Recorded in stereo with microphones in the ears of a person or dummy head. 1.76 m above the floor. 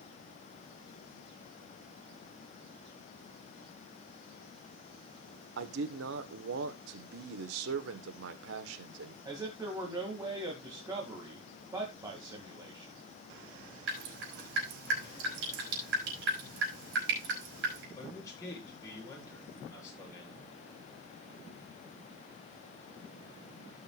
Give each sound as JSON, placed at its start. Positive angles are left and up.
{"t": 5.6, "sound": "a man speaking", "side_deg": -70, "distance_m": 1.2}
{"t": 9.2, "sound": "a man speaking", "side_deg": -15, "distance_m": 2.5}
{"t": 13.9, "sound": "dripping", "side_deg": -65, "distance_m": 5.0}
{"t": 17.9, "sound": "a man speaking", "side_deg": 15, "distance_m": 8.5}